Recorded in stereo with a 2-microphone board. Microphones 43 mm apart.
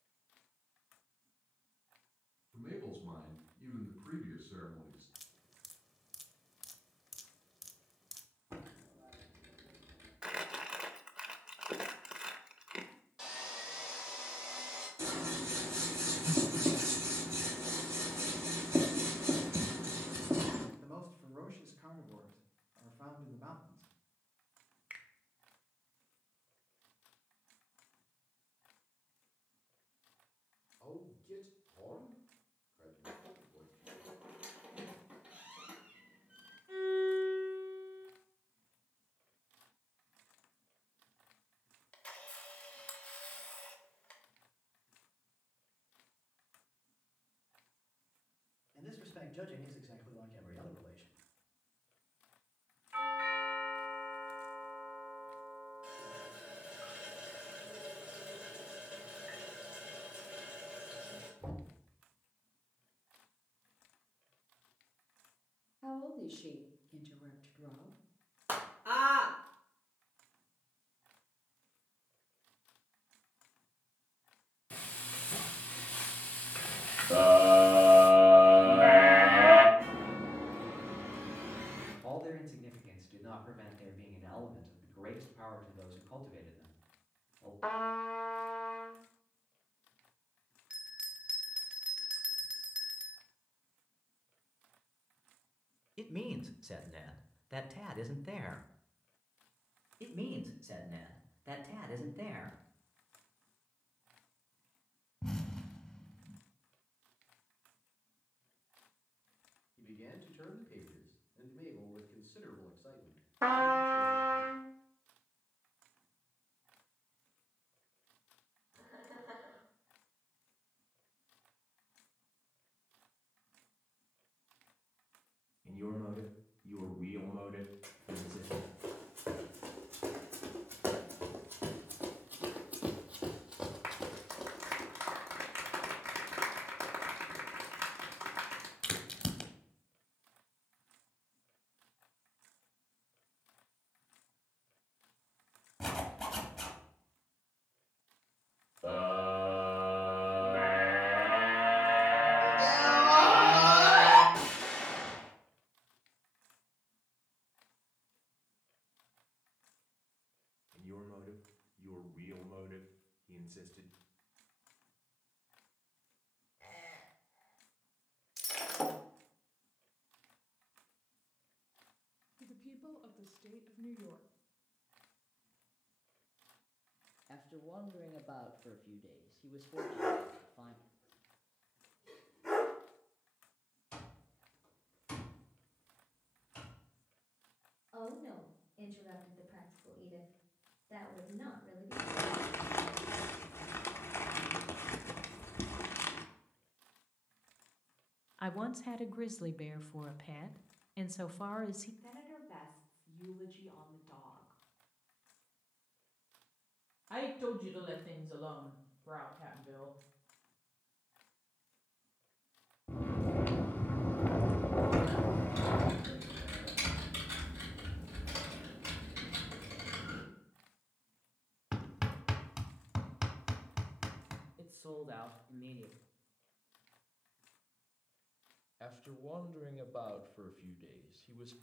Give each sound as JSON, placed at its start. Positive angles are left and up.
{"t": 2.5, "sound": "a man speaking", "side_deg": -50, "distance_m": 4.0}
{"t": 5.2, "sound": "dripping", "side_deg": -5, "distance_m": 0.6}
{"t": 8.5, "sound": "typing on a keyboard", "side_deg": -70, "distance_m": 1.4}
{"t": 10.2, "sound": "crumpling", "side_deg": -20, "distance_m": 0.7}
{"t": 13.2, "sound": "sawing", "side_deg": -15, "distance_m": 2.5}
{"t": 15.0, "sound": "scissors", "side_deg": -80, "distance_m": 1.4}
{"t": 20.8, "sound": "a man speaking", "side_deg": -75, "distance_m": 1.8}
{"t": 24.9, "sound": "a finger snap", "side_deg": -30, "distance_m": 0.7}
{"t": 30.8, "sound": "a man speaking", "side_deg": 25, "distance_m": 3.5}
{"t": 33.0, "sound": "a squeak", "side_deg": -25, "distance_m": 2.0}
{"t": 36.7, "sound": "a violin", "side_deg": -80, "distance_m": 3.5}
{"t": 41.9, "sound": "a camera shutter", "side_deg": 25, "distance_m": 1.1}
{"t": 48.7, "sound": "a man speaking", "side_deg": 0, "distance_m": 3.5}
{"t": 52.9, "sound": "a doorbell", "side_deg": -50, "distance_m": 3.0}
{"t": 55.8, "sound": "a running tap", "side_deg": -20, "distance_m": 2.0}
{"t": 61.4, "sound": "knocking", "side_deg": -80, "distance_m": 4.0}
{"t": 65.8, "sound": "a woman speaking", "side_deg": 5, "distance_m": 2.0}
{"t": 68.5, "sound": "a scream", "side_deg": -50, "distance_m": 2.0}
{"t": 74.7, "sound": "frying", "side_deg": 30, "distance_m": 1.0}
{"t": 77.1, "sound": "a scream", "side_deg": -75, "distance_m": 1.7}
{"t": 79.8, "sound": "a chime", "side_deg": -80, "distance_m": 2.0}
{"t": 82.0, "sound": "a man speaking", "side_deg": -10, "distance_m": 2.5}
{"t": 87.6, "sound": "a trumpet", "side_deg": 15, "distance_m": 0.6}
{"t": 90.7, "sound": "a bell", "side_deg": -25, "distance_m": 0.6}
{"t": 96.0, "sound": "a man speaking", "side_deg": -15, "distance_m": 0.7}
{"t": 100.0, "sound": "a man speaking", "side_deg": -65, "distance_m": 1.7}
{"t": 105.2, "sound": "an explosion", "side_deg": 10, "distance_m": 1.0}
{"t": 109.8, "sound": "a man speaking", "side_deg": 40, "distance_m": 2.0}
{"t": 113.4, "sound": "a trumpet", "side_deg": -75, "distance_m": 1.0}
{"t": 118.7, "sound": "laughter", "side_deg": -85, "distance_m": 3.5}
{"t": 125.7, "sound": "a man speaking", "side_deg": -30, "distance_m": 1.6}
{"t": 127.8, "sound": "running footsteps", "side_deg": -55, "distance_m": 3.5}
{"t": 133.8, "sound": "a clap", "side_deg": -75, "distance_m": 1.5}
{"t": 138.8, "sound": "a crack", "side_deg": 15, "distance_m": 1.0}
{"t": 145.8, "sound": "a zipper", "side_deg": 5, "distance_m": 1.7}
{"t": 148.8, "sound": "a scream", "side_deg": -55, "distance_m": 3.5}
{"t": 154.3, "sound": "an explosion", "side_deg": 15, "distance_m": 1.2}
{"t": 160.7, "sound": "a man speaking", "side_deg": -60, "distance_m": 1.1}
{"t": 166.6, "sound": "a squeak", "side_deg": 35, "distance_m": 1.1}
{"t": 168.4, "sound": "breaking glass", "side_deg": 0, "distance_m": 1.2}
{"t": 172.4, "sound": "a woman speaking", "side_deg": 0, "distance_m": 1.2}
{"t": 177.3, "sound": "a man speaking", "side_deg": -5, "distance_m": 0.6}
{"t": 179.8, "sound": "a dog barking", "side_deg": 0, "distance_m": 1.6}
{"t": 183.9, "sound": "an alarm clock", "side_deg": 20, "distance_m": 3.0}
{"t": 187.9, "sound": "a woman speaking", "side_deg": -80, "distance_m": 3.5}
{"t": 191.9, "sound": "crumpling", "side_deg": 60, "distance_m": 0.6}
{"t": 198.4, "sound": "a woman speaking", "side_deg": 10, "distance_m": 0.5}
{"t": 202.0, "sound": "a woman speaking", "side_deg": 30, "distance_m": 3.0}
{"t": 207.1, "sound": "a woman speaking", "side_deg": -30, "distance_m": 1.2}
{"t": 212.9, "sound": "snoring", "side_deg": 45, "distance_m": 0.8}
{"t": 214.9, "sound": "typing on a keyboard", "side_deg": -75, "distance_m": 4.5}
{"t": 221.7, "sound": "hammering", "side_deg": -10, "distance_m": 1.0}
{"t": 224.6, "sound": "a man speaking", "side_deg": -50, "distance_m": 0.9}
{"t": 228.8, "sound": "a man speaking", "side_deg": -10, "distance_m": 0.7}